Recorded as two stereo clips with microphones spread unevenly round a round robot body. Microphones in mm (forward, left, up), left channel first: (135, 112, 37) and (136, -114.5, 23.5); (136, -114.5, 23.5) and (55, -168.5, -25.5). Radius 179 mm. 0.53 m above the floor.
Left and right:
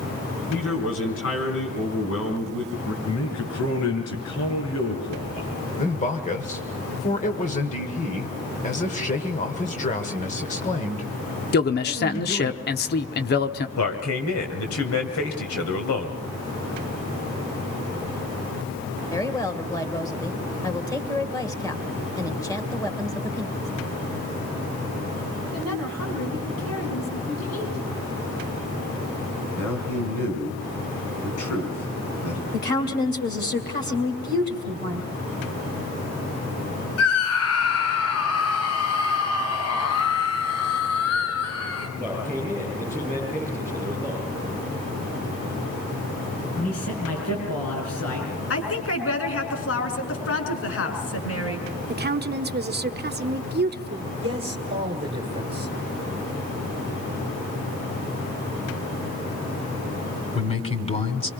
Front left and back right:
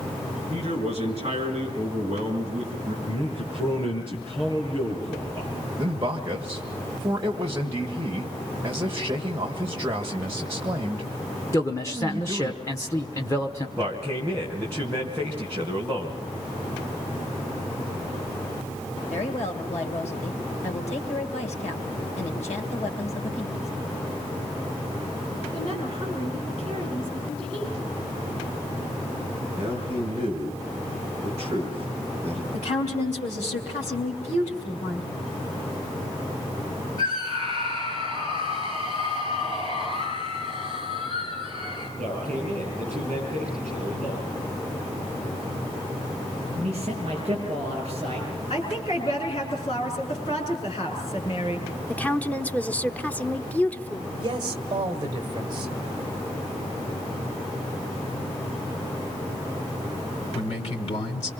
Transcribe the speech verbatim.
Peter was entirely overwhelmed with Kronen to Bacchus, for it was indeed he, as if shaking off his drowsiness, exclaimed. Gilgamesh sat in the ship, and sleep enveloped him. Lark came in, and the two men faced each other alone. Very well, replied Rosalie. I will take your advice, Captain, and enchant the weapons of the Pinkies. The men are hungry with the carrions and to eat. Now he knew the truth. That the countenance was a surpassingly beautiful one. Lark came in, and the two men faced each other alone. When he sent my football out of sight. I think I'd rather have the flowers at the front of the house, said Mary. The countenance was a surpassingly beautiful. Yes, all the difference. The making blinds?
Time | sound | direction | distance
0.5 | a man speaking | 140° left | 4.5 m
3.0 | a man speaking | 100° left | 6.5 m
5.8 | a man speaking | 155° left | 1.5 m
11.5 | a man speaking | 125° left | 0.9 m
13.8 | a man speaking | 125° left | 2.5 m
19.1 | a woman speaking | 15° left | 3 m
25.5 | a woman speaking | 125° left | 6 m
29.6 | a man speaking | 125° left | 5.5 m
32.5 | a woman speaking | 50° left | 3.5 m
37.0 | a scream | 100° left | 5.5 m
42.0 | a man speaking | 175° left | 10 m
46.5 | a man speaking | 135° left | 6 m
48.5 | a woman speaking | 70° left | 5.5 m
51.9 | a woman speaking | 60° right | 1.3 m
54.2 | a man speaking | 155° right | 1.8 m
60.4 | a man speaking | 30° left | 4 m